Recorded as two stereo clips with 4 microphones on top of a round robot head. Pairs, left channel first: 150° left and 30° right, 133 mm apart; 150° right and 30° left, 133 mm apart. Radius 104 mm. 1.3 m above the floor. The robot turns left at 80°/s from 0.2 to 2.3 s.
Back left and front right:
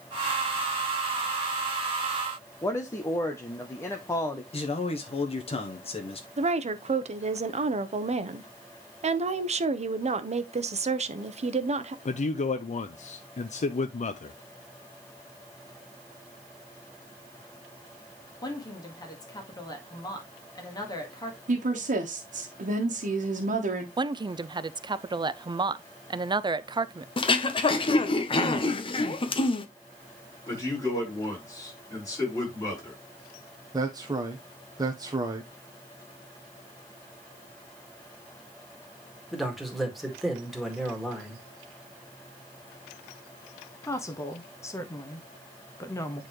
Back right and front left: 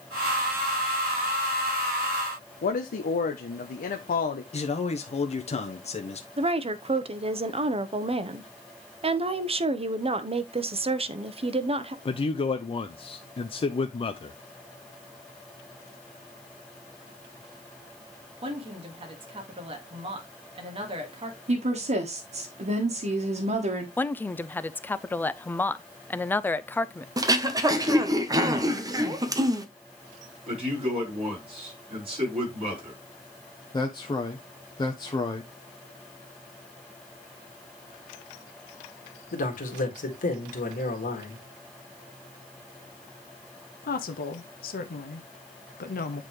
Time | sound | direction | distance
2.6 | a man speaking | 145° right | 0.8 m
4.5 | a man speaking | 175° right | 1.0 m
6.4 | a woman speaking | 5° right | 0.9 m
12.1 | a man speaking | 170° left | 0.6 m
18.4 | a woman speaking | 85° left | 1.7 m
21.5 | a woman speaking | 5° right | 1.3 m
24.0 | a woman speaking | 75° right | 0.6 m
27.2 | throat clearing | 95° left | 1.0 m
30.5 | a man speaking | 80° left | 5.5 m
33.7 | a man speaking | 90° right | 1.0 m
39.3 | a man speaking | 120° right | 2 m
43.8 | a woman speaking | 145° right | 1.2 m